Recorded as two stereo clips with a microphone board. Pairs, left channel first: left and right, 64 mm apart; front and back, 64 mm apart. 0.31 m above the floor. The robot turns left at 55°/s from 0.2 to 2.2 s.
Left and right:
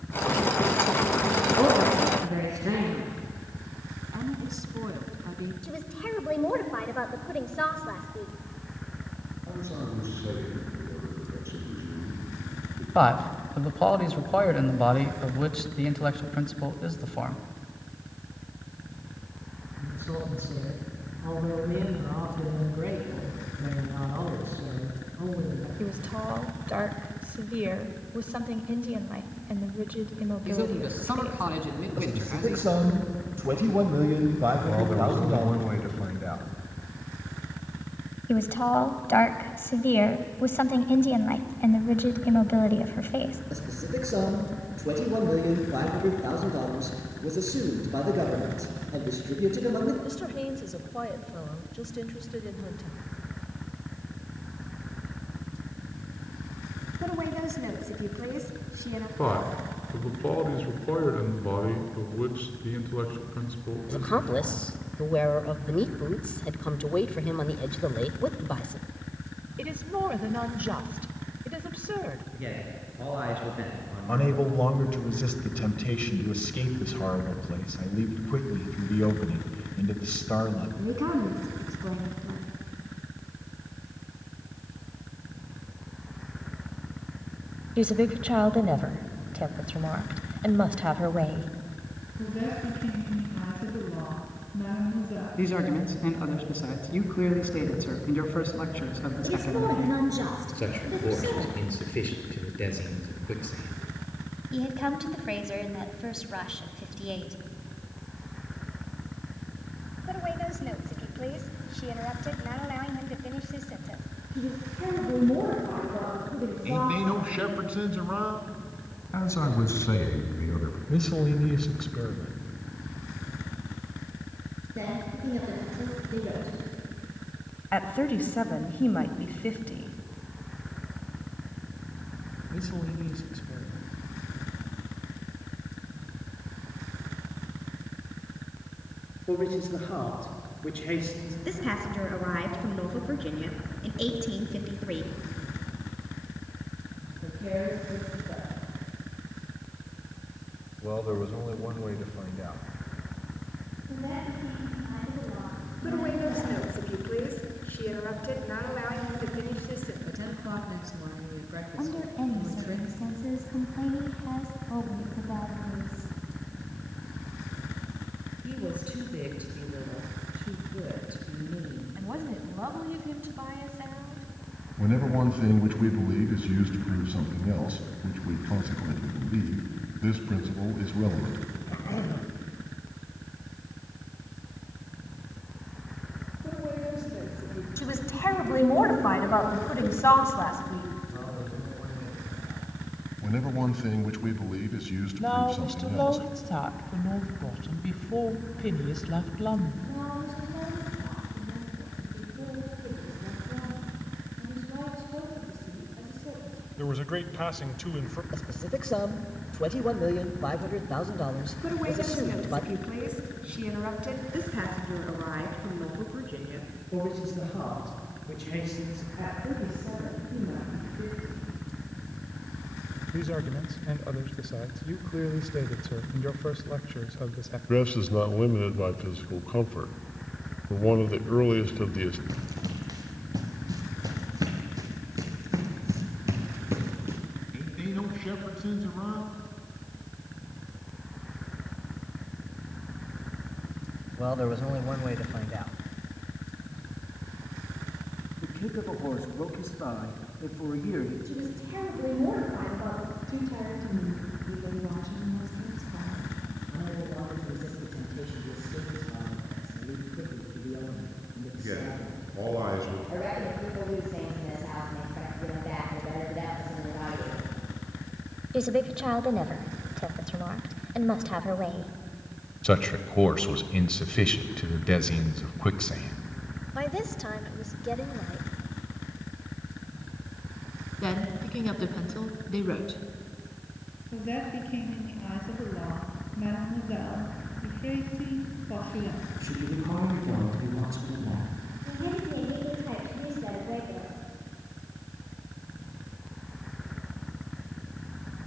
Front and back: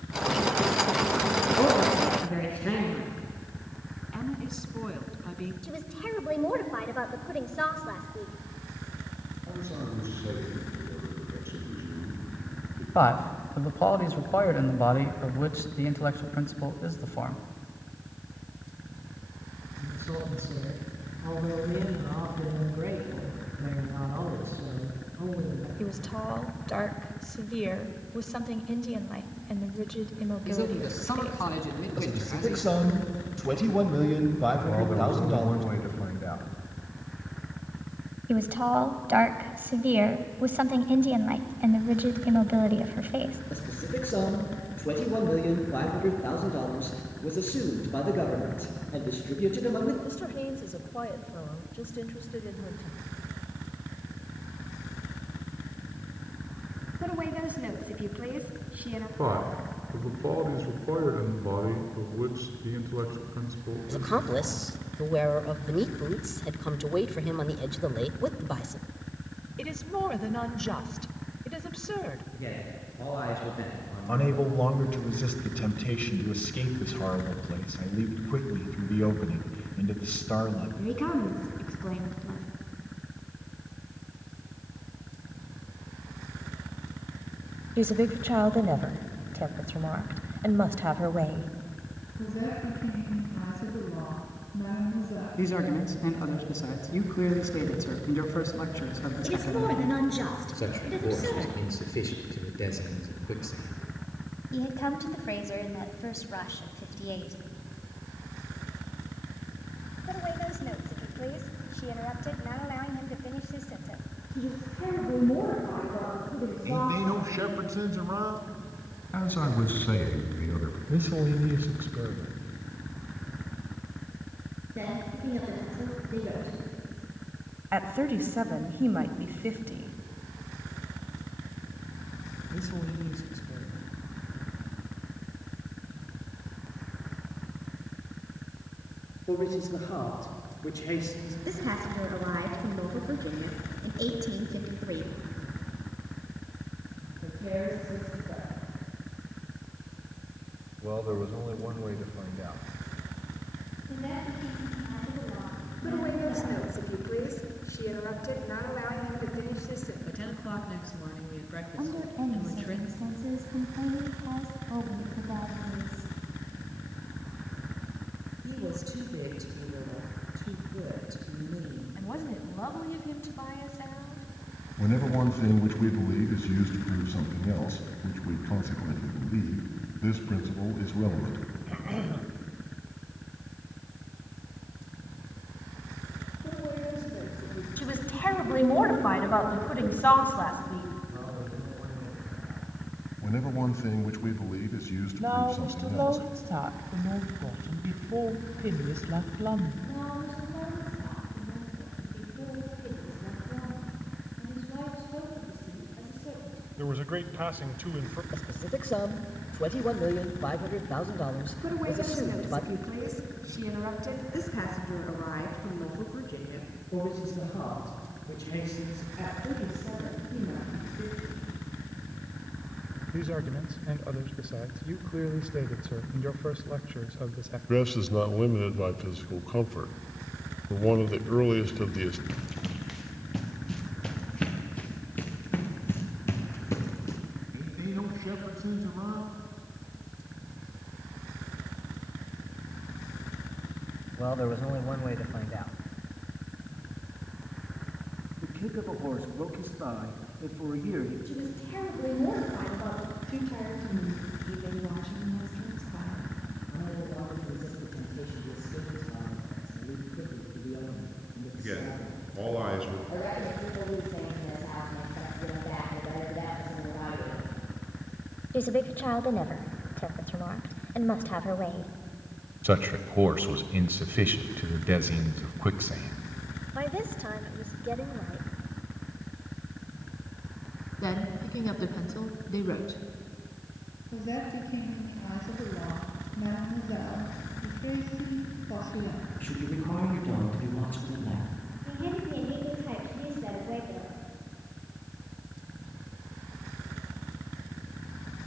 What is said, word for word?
Oh, very strange. And it's spoiled, Hubby. She was terribly mortified about the pudding sauce last week. As I was saying, five. Of the qualities required in the body of which the intellectual principle is the form. The Sultan said, although men are often ungrateful, they are not always so. Only he was tall, dark, severe, with something Indian-like in the rigid immobility of his face. Specific sum, twenty-one million five hundred thousand dollars. One way to find out. He was tall, dark, severe, with something Indian-like in the rigid immobility of her face. A specific sum, twenty-one million five hundred thousand dollars, was assumed by the government and distributed among the... Mister Haynes is a quiet fellow, just interested in hunting. Put away those notes, if you please. She and Five. Of the qualities required in the body of which the intellectual principle... His accomplice, the wearer of beneath boots, had come to wait for him on the edge of the lake with the bison. It is more than unjust. It is absurd. Again, all eyes were bent on... Unable longer to resist the temptation to escape this horrible place, I leaped quickly through the opening into the starlight. Here he comes, exclaimed Flynn. She's a bigger child than ever, Temperance remarked, and must have her way. These arguments, and others besides, you clearly stated, sir, in your first lectures of the second meeting. Such force was insufficient to the desert of quicksand. He had come to the Fraser in that first rush of fifty-eight. Put away those notes, if you please, she interrupted, not allowing him to finish his sentence. He was terribly mortified about putting sauce. Ain't they no Shepherdsons around? As I was saying, the other miscellaneous experiment. Then, picking up the pencil, they wrote. At thirty-seven, he might be fifty. Miscellaneous experiment. For it is the heart which hastens. This passenger arrived from Norfolk, Virginia in eighteen fifty-three. Prepared sixty-seven. Well, there was only one way to find out. When that became eyes of the law. Put away those notes, if you please, she interrupted, not allowing him to finish his sentence. At ten o'clock next morning, we had breakfast. Under any circumstances, complaining has always a bad taste. He was too big to be little, too good to be mean. And wasn't it lovely of him to buy us out? Whenever one thing which we believe is used to prove something else, which we consequently believe, this principle is relevant. She was terribly mortified about the pudding sauce last week. Whenever one thing which we believe is used to now, prove something Mister else... Now, Mister Lowe sacked for North Groton before Phineas left London. Now, Mister Lowe sacked for North Groton before Phineas left London, and his wife spoke of the suit as a certainty. There was a great passing to and fro... A specific sum, twenty-one million five hundred thousand dollars, Put away those notes, by... if you please, she interrupted. This passenger arrived from Norfolk, Virginia, for it is the heart which hastens. At thirty-seven, he might be fifty. These arguments, and others besides, you clearly stated, sir, in your first lectures of this... Dress is not limited by physical comfort. For one of the earliest of the... Ain't they no Shepherdsons around? Well, there was only one way to find out. The kick of a horse broke his thigh, and for a year he... She was terribly mortified about too tired to move. He lay watching the western sky, unable longer to resist the temptation to escape this horrible place and leap quickly through the opening into the Again, sky. All eyes were... I reckon if people lose things in this house and expect to get them back, they better get up as soon as I do. She's a bigger child than ever, Temperance remarked, and must have her way. Such recourse was insufficient to the denizens of quicksand. By this time it was getting light. Then, picking up the pencil, they wrote. Cosette became in the eyes of the law, Mademoiselle Euphrasie Bossuet. Should you require your dog to be watched in the night? He handed me a neatly typed reset of regular.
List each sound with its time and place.
1.6 s a woman speaking: 30° right, 3 m; by 3.0 s 65° right, 3 m
4.1 s a woman speaking: 85° right, 2.5 m
5.6 s a woman speaking: 50° left, 1.4 m
9.5 s a man speaking: 135° right, 7 m
12.9 s a man speaking: 15° left, 1.5 m
19.8 s a man speaking: 140° right, 3 m
25.8 s a woman speaking: 75° right, 1.5 m
30.4 s a man speaking: 35° right, 3 m
32.0 s a man speaking: 85° right, 1.9 m
34.6 s a man speaking: straight ahead, 1.9 m
38.3 s a woman speaking: 130° left, 1.4 m
43.5 s a man speaking: 55° right, 5.5 m
50.0 s a woman speaking: 5° left, 1.7 m
57.0 s a woman speaking: 115° right, 2.5 m
59.2 s a man speaking: 160° left, 2.5 m
63.9 s a woman speaking: 90° left, 0.8 m
69.6 s a woman speaking: 75° right, 0.9 m
72.3 s a man speaking: 25° right, 4.5 m
74.1 s a man speaking: 40° left, 1.7 m
80.8 s a woman speaking: 70° right, 3 m
87.8 s a woman speaking: 150° right, 1.2 m
92.2 s a woman speaking: 25° left, 6 m
95.4 s a man speaking: 30° left, 3 m
99.2 s a woman speaking: 85° right, 4.5 m
100.5 s a man speaking: 20° left, 5 m
104.5 s a woman speaking: 10° right, 2.5 m
110.0 s a woman speaking: straight ahead, 1.8 m
114.3 s a woman speaking: 25° right, 5.5 m
116.7 s a man speaking: 160° right, 2.5 m
119.1 s a man speaking: 55° left, 2.5 m
120.9 s a man speaking: 165° left, 1.7 m
124.8 s a woman speaking: 130° right, 7 m
127.7 s a woman speaking: 140° left, 1.9 m
132.5 s a man speaking: 20° left, 2.5 m
139.3 s a man speaking: 20° left, 4.5 m
141.4 s a woman speaking: 175° right, 4 m
147.2 s a woman speaking: 150° right, 7.5 m
150.8 s a man speaking: 165° left, 1.5 m
153.9 s a woman speaking: 80° right, 7.5 m
155.8 s a woman speaking: 30° left, 4 m
160.1 s a woman speaking: 70° right, 4 m
161.8 s a woman speaking: 170° left, 2.5 m
168.4 s a woman speaking: 160° right, 5 m
172.0 s a woman speaking: 40° right, 3 m
174.8 s a man speaking: 30° right, 2 m
181.7 s a cough: 100° left, 1.9 m
186.4 s a woman speaking: 5° right, 9 m
187.8 s a woman speaking: 55° left, 2.5 m
191.1 s a man speaking: 160° left, 3 m
193.2 s a man speaking: 5° right, 1.6 m
195.2 s a woman speaking: 170° left, 1.6 m
199.8 s a woman speaking: 55° right, 7.5 m
206.8 s a man speaking: 170° left, 1.2 m
208.3 s a man speaking: 30° left, 1.1 m
211.6 s a woman speaking: 160° right, 3.5 m
214.3 s a woman speaking: 30° right, 3.5 m
216.9 s a man speaking: straight ahead, 6.5 m
219.2 s a woman speaking: 100° right, 7.5 m
223.1 s a man speaking: 160° left, 0.9 m
227.7 s a man speaking: 75° left, 0.8 m
232.3 s running footsteps: 100° right, 4 m; by 237.2 s 40° right, 4 m
237.5 s a man speaking: 170° right, 3.5 m
244.2 s a man speaking: straight ahead, 1.3 m
248.4 s a man speaking: 140° left, 1.8 m
251.2 s a woman speaking: 50° right, 7.5 m
253.3 s a woman speaking: 75° right, 8.5 m
256.7 s a man speaking: 5° left, 5 m
261.6 s a man speaking: 100° right, 4.5 m
263.1 s a woman speaking: 5° right, 6.5 m
268.5 s a woman speaking: 20° right, 1.3 m
272.6 s a man speaking: 155° left, 1.2 m
276.8 s a woman speaking: 170° left, 1.2 m
281.0 s a woman speaking: 10° left, 2.5 m
284.1 s a woman speaking: 25° left, 7.5 m
289.4 s a man speaking: 60° right, 7.5 m
291.9 s a woman speaking: 125° right, 9 m